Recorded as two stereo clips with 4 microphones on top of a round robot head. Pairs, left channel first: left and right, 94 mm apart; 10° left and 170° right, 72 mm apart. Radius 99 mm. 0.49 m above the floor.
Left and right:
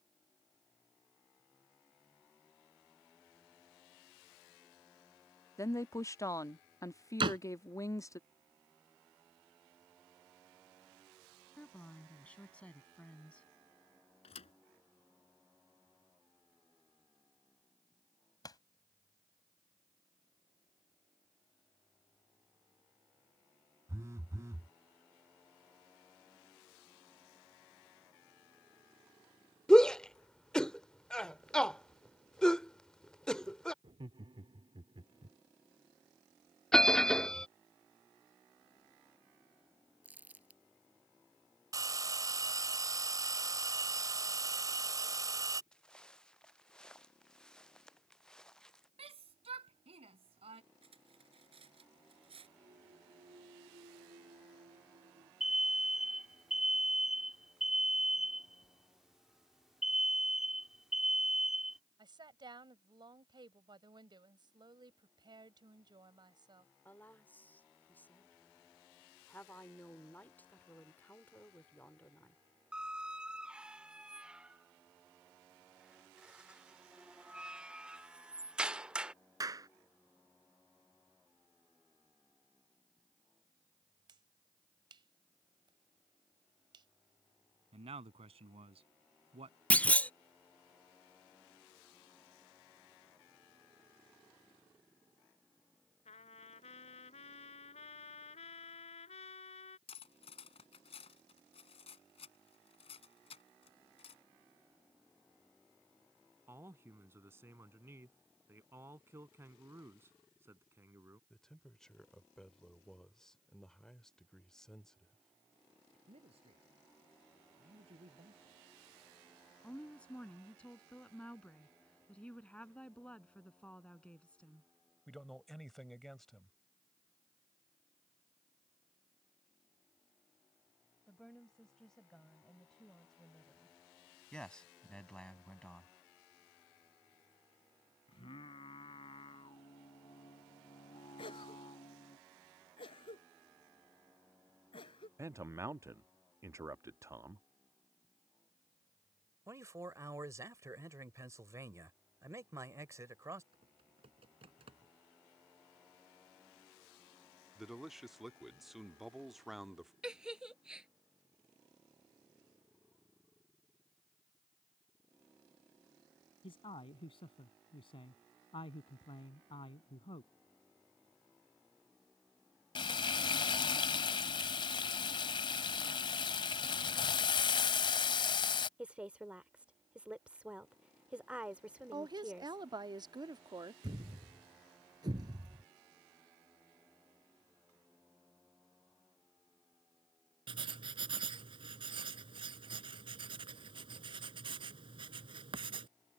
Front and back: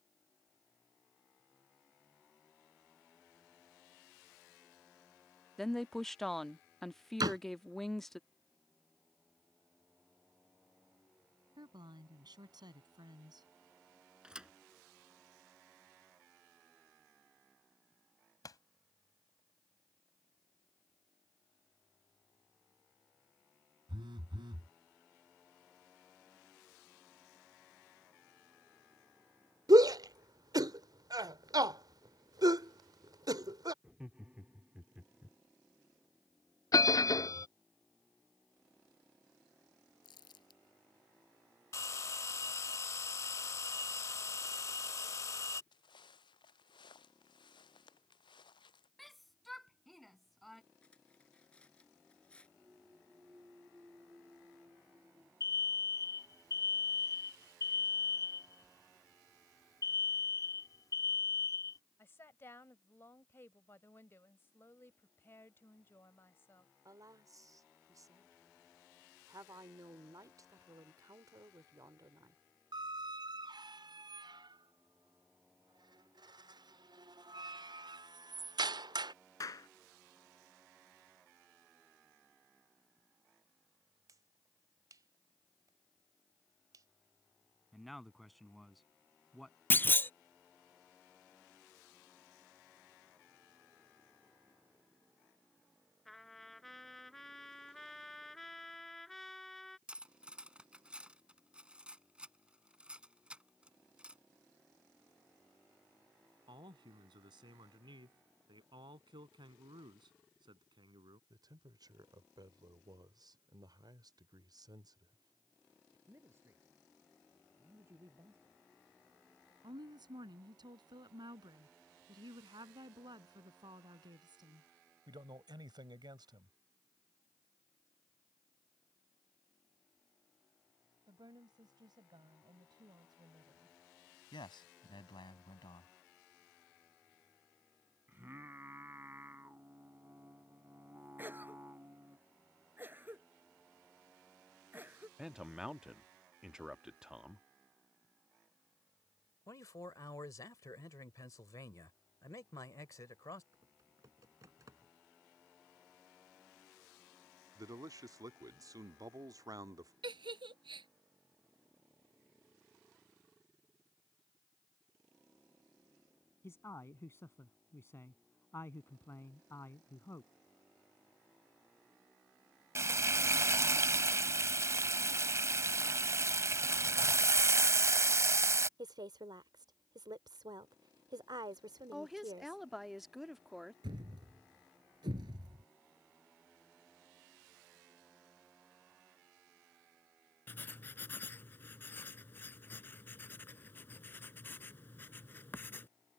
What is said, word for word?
Then they pushed on, and fear gave wings to... They're blind and short-sighted friends. Down at the long table by the window and slowly prepared to enjoy myself. Alas, he said, have I no knight that will encounter with yonder knight? And now the question was, what? All humans are the same underneath. They all kill kangaroos, said the kangaroo. The temperature of Bedloe was, in the highest degree, sensitive. Minister, why would you leave that? Only this morning he told Philip Mowbray that he would have thy blood for the fall thou gavest him. We don't know anything against him. The Burnham sisters had gone, and the two aunts were living. Yes, Ned Land went on. Phantom Mountain, interrupted Tom. Twenty-four hours after entering Pennsylvania, I make my exit across... The delicious liquid soon bubbles round the... Tis I who suffer, we say. I who complain, I who hope. His face relaxed. His lips swelled. His eyes were swimming oh, with tears. Oh, his alibi is good, of course.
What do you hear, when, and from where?
5.6 s a woman speaking: 90° left
7.2 s a door slam: 130° right
11.6 s a woman speaking: 170° left
14.2 s a thud: 110° left
18.4 s a pop: 45° left
23.9 s a phone buzzing: 150° right
29.7 s a shout: 175° left
33.8 s laughter: 95° right
36.7 s a bell: 10° left
40.0 s crumpling: 15° right
41.7 s a bell: 40° right
45.7 s footsteps: 10° left
49.0 s a shout: 80° right
50.8 s cutlery clinking: 70° right
52.6 s a clunk: 100° right
55.4 s an alarm: 5° right
62.0 s a woman speaking: 50° right
66.8 s a woman speaking: 160° left
72.7 s a squeak: 170° right
79.4 s a clap: 40° right
84.1 s a finger snap: 130° right
87.7 s a man speaking: 80° right
89.7 s a clunk: 30° left
96.0 s a trumpet: 95° left
99.9 s cutlery clinking: 115° left
106.5 s a man speaking: 155° right
111.3 s a man speaking: 175° left
116.1 s a man speaking: 110° right
119.6 s a woman speaking: 170° left
125.1 s a man speaking: straight behind
131.1 s a woman speaking: 175° left
134.3 s a man speaking: 10° left
138.1 s singing: 130° left
141.2 s a cough: 125° left
145.2 s a man speaking: 100° right
149.5 s a man speaking: 35° right
153.5 s typing on a keyboard: 120° right
157.6 s a man speaking: 175° right
160.0 s a giggle: 175° right
166.4 s a man speaking: 65° left
172.8 s frying: 135° left
178.8 s a woman speaking: 165° right
181.9 s a woman speaking: 85° right
183.8 s a thud: 140° right
190.5 s writing: 60° right